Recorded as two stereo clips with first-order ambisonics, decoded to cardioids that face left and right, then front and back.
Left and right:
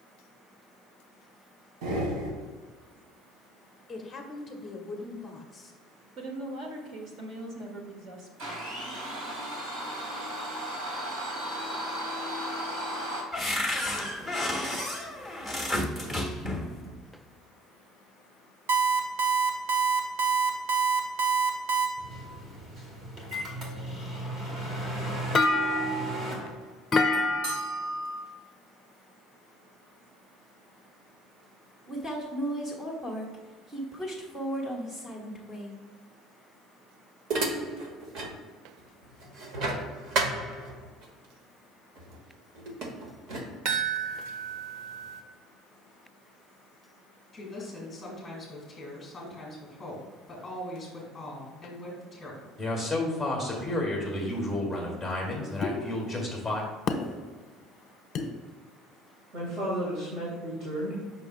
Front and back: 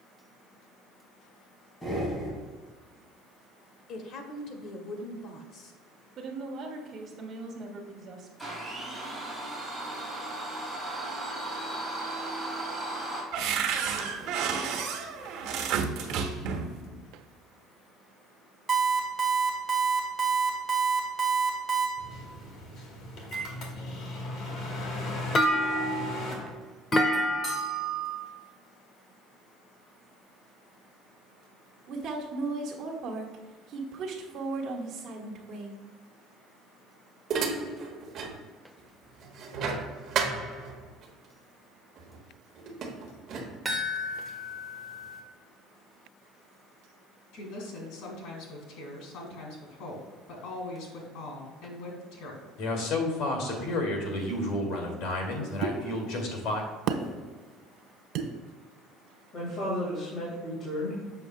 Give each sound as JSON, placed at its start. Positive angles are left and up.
{"t": 1.8, "sound": "breathing", "azimuth_deg": -80, "distance_m": 1.5}
{"t": 3.9, "sound": "a woman speaking", "azimuth_deg": 15, "distance_m": 1.0}
{"t": 6.2, "sound": "a woman speaking", "azimuth_deg": -130, "distance_m": 1.4}
{"t": 8.4, "sound": "a blender", "azimuth_deg": -85, "distance_m": 2.5}
{"t": 13.3, "sound": "a cupboard door", "azimuth_deg": -170, "distance_m": 1.1}
{"t": 18.7, "sound": "an alarm clock", "azimuth_deg": -105, "distance_m": 1.1}
{"t": 22.0, "sound": "a microwave", "azimuth_deg": -30, "distance_m": 1.4}
{"t": 25.4, "sound": "a clunk", "azimuth_deg": 45, "distance_m": 0.8}
{"t": 27.4, "sound": "a bell", "azimuth_deg": -90, "distance_m": 1.7}
{"t": 31.9, "sound": "a woman speaking", "azimuth_deg": -155, "distance_m": 1.3}
{"t": 37.3, "sound": "dishes clattering", "azimuth_deg": -130, "distance_m": 1.2}
{"t": 43.6, "sound": "a chime", "azimuth_deg": -100, "distance_m": 1.0}
{"t": 47.3, "sound": "a woman speaking", "azimuth_deg": 10, "distance_m": 2.5}
{"t": 52.6, "sound": "a man speaking", "azimuth_deg": -5, "distance_m": 2.0}
{"t": 55.6, "sound": "a pop", "azimuth_deg": 140, "distance_m": 0.8}
{"t": 59.3, "sound": "a woman speaking", "azimuth_deg": -50, "distance_m": 2.5}